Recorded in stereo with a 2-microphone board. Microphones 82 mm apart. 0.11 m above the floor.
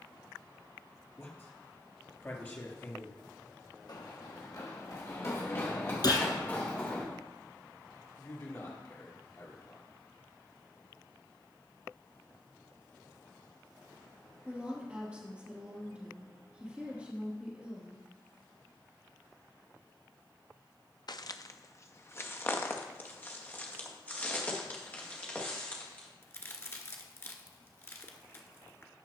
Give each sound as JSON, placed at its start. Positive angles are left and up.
{"t": 1.2, "sound": "a man speaking", "side_deg": 30, "distance_m": 2.0}
{"t": 3.9, "sound": "running footsteps", "side_deg": 55, "distance_m": 2.0}
{"t": 6.0, "sound": "a gunshot", "side_deg": 55, "distance_m": 1.7}
{"t": 8.2, "sound": "a man speaking", "side_deg": 45, "distance_m": 2.5}
{"t": 14.4, "sound": "a woman speaking", "side_deg": -10, "distance_m": 2.5}
{"t": 21.1, "sound": "footsteps", "side_deg": 60, "distance_m": 0.5}
{"t": 26.2, "sound": "a crack", "side_deg": 30, "distance_m": 1.1}